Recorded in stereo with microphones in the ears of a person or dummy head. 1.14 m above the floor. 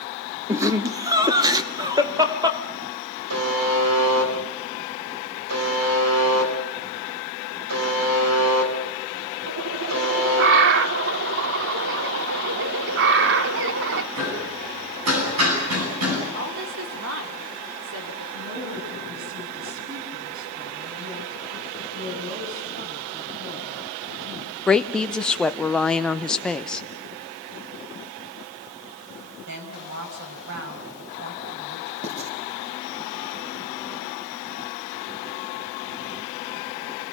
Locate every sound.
0.5 s laughter: 15° right (ahead or behind), 1.4 m; by 2.6 s 20° right (ahead or behind), 3.5 m
3.3 s a buzzer: 85° right, 4 m
9.5 s a bird: 65° right (ahead or behind), 1.2 m
14.2 s hammering: 85° right, 9.5 m
16.3 s a woman speaking: 70° right (ahead or behind), 3.5 m
18.3 s a woman speaking: 50° right (ahead or behind), 7.5 m
24.7 s a woman speaking: 5° left (ahead or behind), 0.8 m
29.5 s a woman speaking: 60° right (ahead or behind), 5.5 m
32.0 s writing: 35° right (ahead or behind), 5 m